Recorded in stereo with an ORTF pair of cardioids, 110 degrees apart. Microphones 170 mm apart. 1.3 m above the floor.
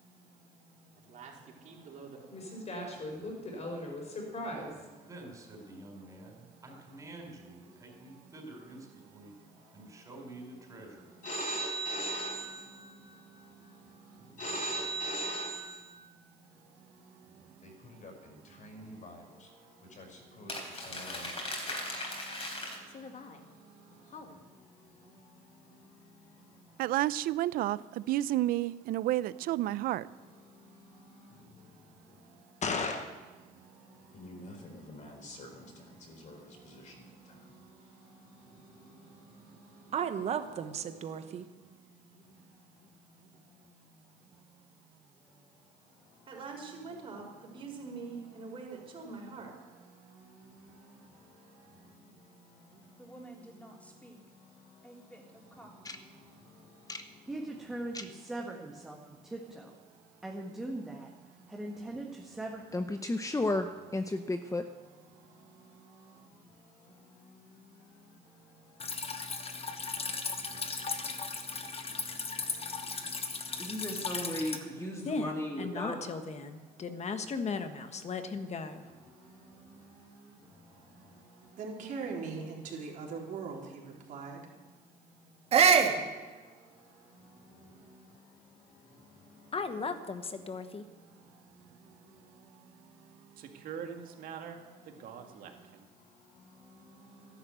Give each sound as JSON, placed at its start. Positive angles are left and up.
{"t": 1.0, "sound": "a man speaking", "azimuth_deg": -50, "distance_m": 4.5}
{"t": 2.3, "sound": "a woman speaking", "azimuth_deg": 45, "distance_m": 5.0}
{"t": 5.1, "sound": "a man speaking", "azimuth_deg": -20, "distance_m": 4.5}
{"t": 11.2, "sound": "a phone ringing", "azimuth_deg": 60, "distance_m": 5.5}
{"t": 17.6, "sound": "a man speaking", "azimuth_deg": 55, "distance_m": 6.0}
{"t": 20.5, "sound": "crumpling", "azimuth_deg": 40, "distance_m": 4.0}
{"t": 22.9, "sound": "a woman speaking", "azimuth_deg": 50, "distance_m": 2.0}
{"t": 26.8, "sound": "a woman speaking", "azimuth_deg": -70, "distance_m": 0.5}
{"t": 32.6, "sound": "a gunshot", "azimuth_deg": 50, "distance_m": 1.4}
{"t": 34.1, "sound": "a man speaking", "azimuth_deg": 50, "distance_m": 4.0}
{"t": 39.9, "sound": "a woman speaking", "azimuth_deg": -45, "distance_m": 1.3}
{"t": 46.3, "sound": "a woman speaking", "azimuth_deg": -35, "distance_m": 5.0}
{"t": 53.0, "sound": "a woman speaking", "azimuth_deg": 10, "distance_m": 3.5}
{"t": 55.9, "sound": "ticking", "azimuth_deg": 25, "distance_m": 1.0}
{"t": 57.3, "sound": "a woman speaking", "azimuth_deg": -5, "distance_m": 1.8}
{"t": 62.7, "sound": "a woman speaking", "azimuth_deg": 20, "distance_m": 0.7}
{"t": 68.8, "sound": "dripping", "azimuth_deg": 40, "distance_m": 1.3}
{"t": 73.6, "sound": "a woman speaking", "azimuth_deg": 20, "distance_m": 2.5}
{"t": 75.0, "sound": "a woman speaking", "azimuth_deg": 45, "distance_m": 1.3}
{"t": 81.6, "sound": "a woman speaking", "azimuth_deg": -55, "distance_m": 4.0}
{"t": 85.5, "sound": "a shout", "azimuth_deg": -40, "distance_m": 2.5}
{"t": 89.5, "sound": "a woman speaking", "azimuth_deg": 40, "distance_m": 1.2}
{"t": 93.4, "sound": "a man speaking", "azimuth_deg": -60, "distance_m": 2.0}